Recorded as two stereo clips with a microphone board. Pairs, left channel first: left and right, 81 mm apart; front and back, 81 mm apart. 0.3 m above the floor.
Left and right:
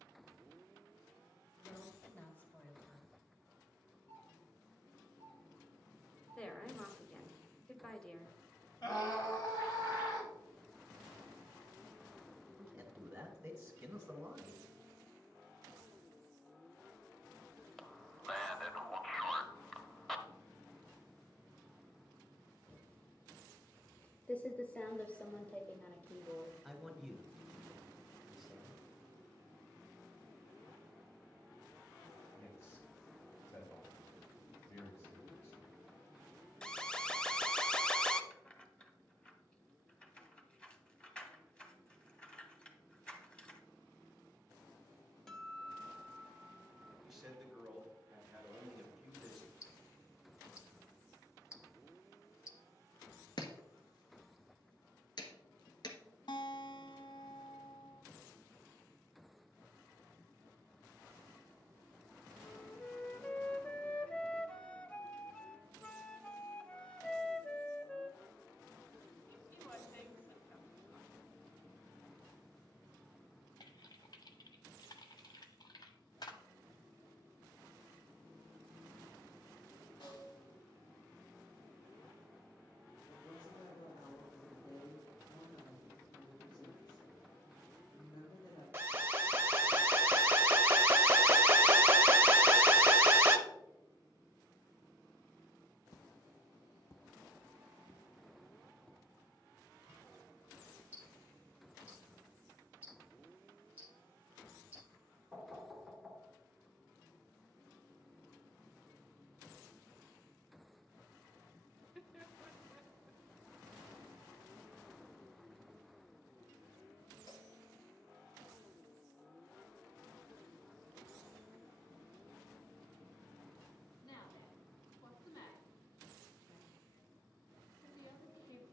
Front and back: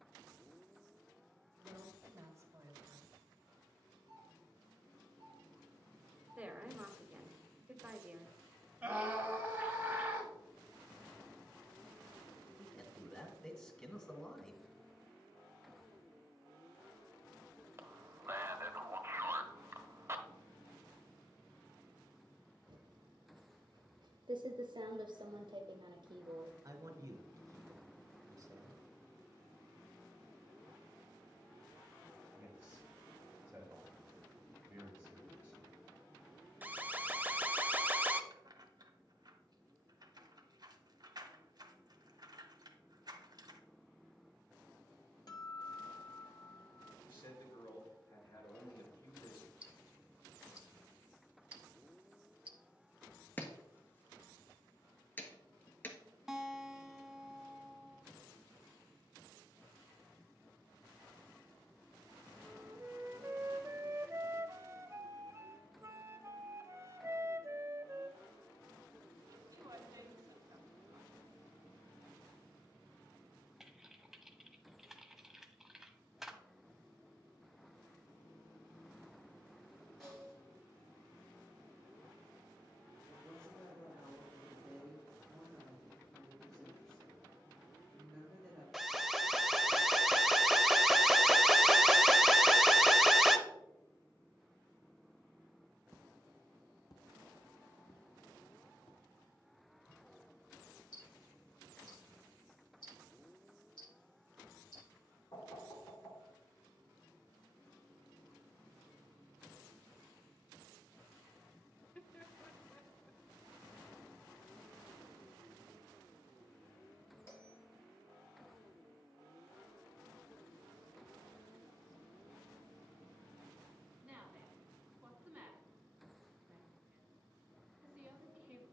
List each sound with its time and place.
1.6 s a woman speaking: 150° left, 1.8 m
4.1 s a doorbell: 40° left, 3.5 m
6.4 s a woman speaking: 145° left, 1.1 m
8.8 s a scream: 110° left, 3.5 m
12.6 s a man speaking: 55° right, 1.5 m
17.8 s a man speaking: 170° left, 1.0 m
22.7 s typing on a keyboard: 165° left, 1.1 m
26.6 s a man speaking: straight behind, 1.7 m
32.3 s a man speaking: 120° left, 1.6 m
36.6 s an alarm: 155° left, 0.6 m
38.3 s keys jangling: 165° left, 1.0 m
45.3 s a guitar: 10° left, 1.3 m
47.0 s a man speaking: 5° right, 3 m
49.6 s ticking: 110° left, 0.9 m
53.4 s chopping: 65° left, 1.3 m
56.3 s a guitar: 95° left, 0.9 m
62.4 s a flute: 160° left, 0.5 m
69.3 s a woman speaking: 145° left, 2.5 m
73.6 s typing on a keyboard: 95° left, 0.8 m
80.0 s a snare drum: 90° left, 4 m
83.1 s a woman speaking: 85° left, 4.5 m
88.7 s an alarm: 95° right, 0.7 m
95.9 s footsteps: 120° left, 0.6 m; by 100.0 s 5° left, 3.5 m
100.9 s ticking: 15° right, 3.5 m
105.3 s knocking: 10° left, 4.5 m
111.8 s laughter: 10° right, 0.8 m
117.3 s a bell: 55° left, 3.5 m
124.0 s a woman speaking: 105° left, 2 m